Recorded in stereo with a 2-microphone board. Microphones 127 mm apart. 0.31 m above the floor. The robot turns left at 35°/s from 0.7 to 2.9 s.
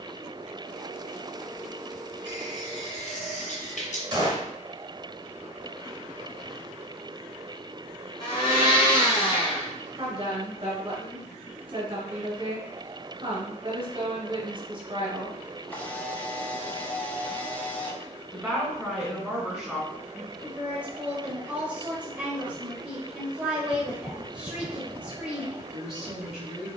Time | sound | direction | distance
2.2 | a running tap | 55° left (ahead or behind) | 2 m
4.1 | a gunshot | 30° right (ahead or behind) | 1.0 m
8.2 | a blender | 45° left (ahead or behind) | 2 m
10.0 | a woman speaking | 35° right (ahead or behind) | 1.7 m
15.7 | a camera shutter | 15° left (ahead or behind) | 0.7 m
18.3 | a woman speaking | 5° right (ahead or behind) | 1.5 m
20.4 | a woman speaking | 10° right (ahead or behind) | 1.3 m
25.7 | a woman speaking | centre (ahead or behind) | 1.9 m